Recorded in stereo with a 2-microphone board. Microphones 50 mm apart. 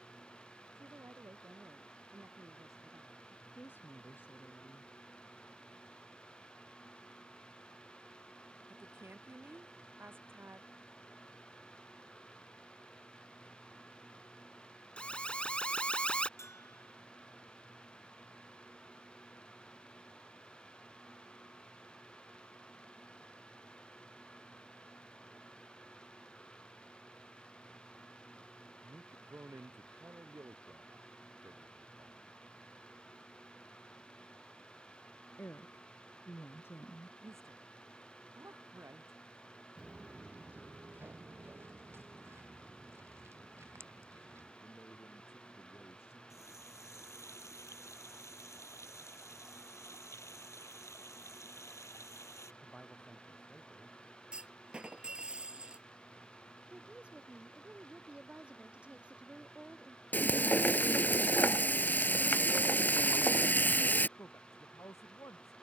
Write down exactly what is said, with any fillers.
So they're wide awake anyway. I'm not going to risk it all. He's hungry, silly. At the camp, you mean? Asked Tad. Thrown into Connor Yellowcroft, said Eric, you want in? Mister. Oh, right. The maiden took the road. The Bible sentence, right? Agrees with me. It really would be advisable to take such a very old and... Go back to the palace at once.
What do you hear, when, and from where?
0.8 s a woman speaking: 80° right
3.3 s a woman speaking: 45° left (ahead or behind)
8.7 s a woman speaking: 45° right (ahead or behind)
15.0 s an alarm: 25° left (ahead or behind)
16.4 s a bell: 65° left (ahead or behind)
28.8 s a man speaking: 60° right (ahead or behind)
35.4 s a woman speaking: 50° left (ahead or behind)
37.2 s a woman speaking: 70° right (ahead or behind)
39.8 s footsteps: 25° right (ahead or behind); by 44.5 s 60° right (ahead or behind)
44.6 s a man speaking: 50° left (ahead or behind)
46.3 s a running tap: 75° left (ahead or behind)
52.6 s a man speaking: 10° left (ahead or behind)
54.3 s a clunk: 20° right (ahead or behind)
56.7 s a woman speaking: 25° right (ahead or behind)
60.1 s frying: 40° left (ahead or behind)
64.2 s a man speaking: 80° left